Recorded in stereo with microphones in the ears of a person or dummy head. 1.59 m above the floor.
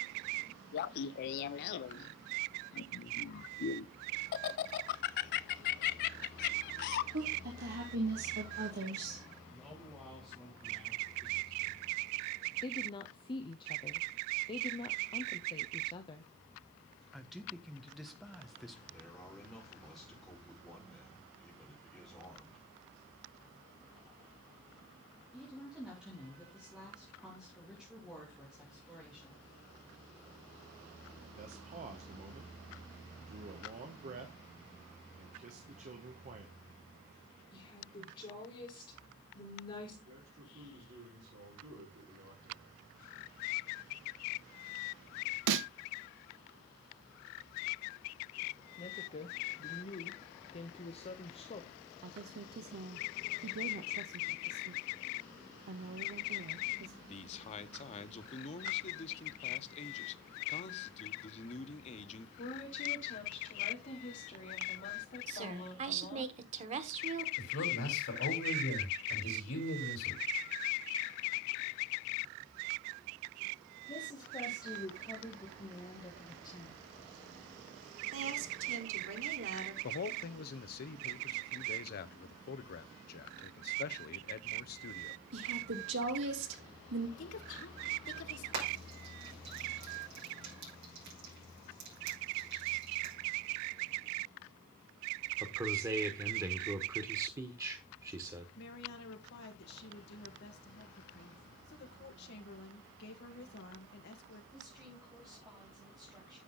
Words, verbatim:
What do you know? Look at the happiness of others. They did not see each other. They did not contemplate each other. I do begin to despise this. There are enough of us to cope with one man, even if he is armed. He had learned enough to know that this last promised a rich reward for its exploration. Let's pause a moment, drew a long breath, and kissed the children quietly. You had the jolliest, the nice... The extra food is doing so good that we ought to. Netteke, the mule, came to a sudden stop. Otto smoothed his hair. He dared not trust himself to sleep. And now he went away. These high tides of enormously distant past ages constitute the denuding agent. Were to attempt to write the history of the months that Sir, followed I should make a terrestrial... The flood lasts for over a year, and is universal. Missus Presty recovered the command of the team. I asked him to bring a ladder. The whole thing was in the city papers a few days after, with a photograph of Jack taken specially at Edmore's studio. He had the jolliest... When think of Papa, think of his... A prosaic ending to a pretty speech, she said. Mariana replied that she would do her best to help the prince, so the court chamberlain gave her his arm and escorted the stream corresponds in instructions.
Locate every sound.
0.7 s laughter: 60° left (ahead or behind), 0.7 m
7.1 s a woman speaking: 50° right (ahead or behind), 2 m
9.5 s a man speaking: 5° left (ahead or behind), 2.5 m
12.6 s a woman speaking: 35° left (ahead or behind), 0.6 m
17.1 s a man speaking: 5° left (ahead or behind), 1.2 m
18.9 s a man speaking: 10° left (ahead or behind), 5 m
25.3 s a woman speaking: 5° left (ahead or behind), 3 m
31.4 s a man speaking: 35° right (ahead or behind), 1.3 m
37.5 s a woman speaking: 30° left (ahead or behind), 5 m
40.0 s a man speaking: 55° right (ahead or behind), 5 m
45.5 s a snare drum: 70° right (ahead or behind), 0.7 m
48.8 s a woman speaking: 40° left (ahead or behind), 0.8 m
52.0 s a woman speaking: 45° right (ahead or behind), 0.7 m
57.1 s a man speaking: 35° left (ahead or behind), 0.9 m
62.4 s a woman speaking: 50° left (ahead or behind), 3.5 m
65.3 s a woman speaking: 40° right (ahead or behind), 1.3 m
67.4 s a man speaking: 85° left, 3.5 m
73.9 s a woman speaking: 30° left (ahead or behind), 2.0 m
78.1 s a woman speaking: 80° right, 3 m
79.8 s a man speaking: 60° left (ahead or behind), 0.8 m
85.3 s a woman speaking: 80° right, 3.5 m
87.2 s a woman speaking: 75° left (ahead or behind), 2 m
88.5 s frying: 55° right (ahead or behind), 6.5 m
95.4 s a man speaking: 20° right (ahead or behind), 1.1 m
98.5 s a woman speaking: 65° left (ahead or behind), 1.9 m
104.5 s a woman speaking: 20° right (ahead or behind), 4 m